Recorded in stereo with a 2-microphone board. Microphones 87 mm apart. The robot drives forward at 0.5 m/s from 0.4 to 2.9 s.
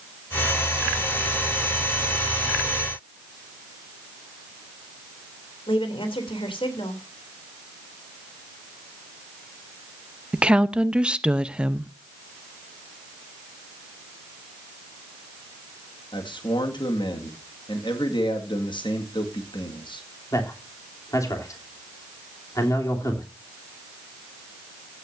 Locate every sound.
5.7 s a woman speaking: 85° left, 3 m
10.3 s a woman speaking: 15° right (ahead or behind), 0.7 m
16.1 s a man speaking: 65° left (ahead or behind), 1.8 m
20.3 s a man speaking: 40° left (ahead or behind), 3 m